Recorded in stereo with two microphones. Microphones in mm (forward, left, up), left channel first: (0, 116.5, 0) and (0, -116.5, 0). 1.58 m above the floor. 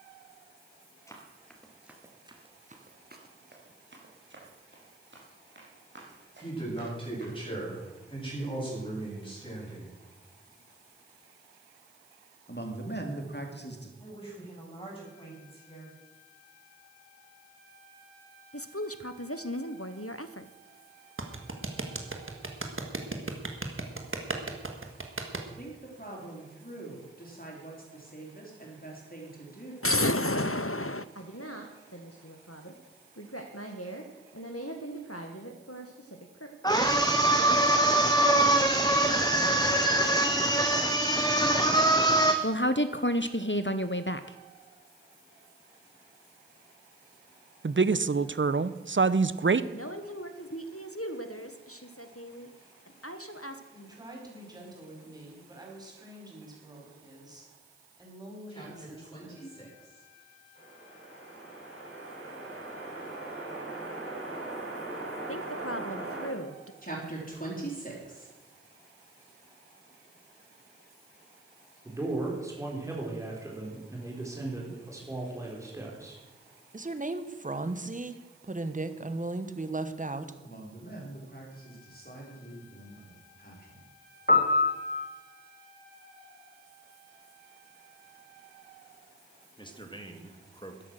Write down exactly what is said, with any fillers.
He did not take a chair, and she also remained standing. Among the men, the practice is to... I wish we had a large acquaintance here. This foolish proposition isn't worthy your effort. Think the problem through. Decide what's the safest and best thing to do. I do not, said Mister Father, regret my hair, and I may have been deprived of it for a specific purpose. Well, how did Cornish behave on your way back? The biggest little turtle saw these great... No one can work as neatly as you, Withers, she said gaily. I shall ask... You tried to be gentle with me, but I was strange in this world of his, and lonely. Chapter twenty-six. Think the problem through. Chapter twenty-six. The door swung heavily after them, and they descended a small flight of steps. Is her name Phronsie? Put in Dick, unwilling to be left out. Among the men, the practice is decidedly one of passion. Mister Vane croaked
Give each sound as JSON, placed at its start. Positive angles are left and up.
{"t": 1.1, "sound": "running footsteps", "side_deg": 15, "distance_m": 2.5}
{"t": 6.4, "sound": "a man speaking", "side_deg": 20, "distance_m": 8.0}
{"t": 12.5, "sound": "a man speaking", "side_deg": 45, "distance_m": 2.5}
{"t": 14.0, "sound": "a woman speaking", "side_deg": 25, "distance_m": 8.5}
{"t": 18.5, "sound": "a woman speaking", "side_deg": 75, "distance_m": 0.9}
{"t": 21.2, "sound": "a clap", "side_deg": -60, "distance_m": 1.7}
{"t": 25.6, "sound": "a woman speaking", "side_deg": 40, "distance_m": 3.5}
{"t": 29.8, "sound": "an explosion", "side_deg": 70, "distance_m": 0.5}
{"t": 31.1, "sound": "a woman speaking", "side_deg": 80, "distance_m": 1.5}
{"t": 36.6, "sound": "a scream", "side_deg": 15, "distance_m": 0.9}
{"t": 42.4, "sound": "a woman speaking", "side_deg": 55, "distance_m": 0.7}
{"t": 47.6, "sound": "a woman speaking", "side_deg": -55, "distance_m": 0.7}
{"t": 49.7, "sound": "a woman speaking", "side_deg": 70, "distance_m": 1.3}
{"t": 53.7, "sound": "a woman speaking", "side_deg": -15, "distance_m": 4.5}
{"t": 58.5, "sound": "a woman speaking", "side_deg": 20, "distance_m": 9.0}
{"t": 60.5, "sound": "a whoosh", "side_deg": -65, "distance_m": 9.5}
{"t": 65.3, "sound": "a woman speaking", "side_deg": 70, "distance_m": 1.2}
{"t": 66.8, "sound": "a woman speaking", "side_deg": 40, "distance_m": 3.5}
{"t": 71.8, "sound": "a man speaking", "side_deg": -15, "distance_m": 4.5}
{"t": 76.7, "sound": "a woman speaking", "side_deg": -35, "distance_m": 1.1}
{"t": 80.4, "sound": "a man speaking", "side_deg": 40, "distance_m": 5.0}
{"t": 84.3, "sound": "a piano", "side_deg": 45, "distance_m": 2.0}
{"t": 89.6, "sound": "a man speaking", "side_deg": 20, "distance_m": 2.0}